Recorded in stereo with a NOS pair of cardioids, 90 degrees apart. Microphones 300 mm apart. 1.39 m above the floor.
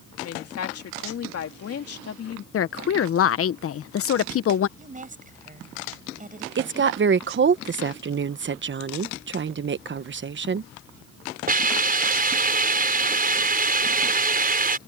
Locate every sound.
0.2 s a woman speaking: 50° left
2.5 s a woman speaking: 50° left
4.8 s a woman speaking: 25° right
6.6 s a woman speaking: 40° right
11.5 s a hiss: 30° right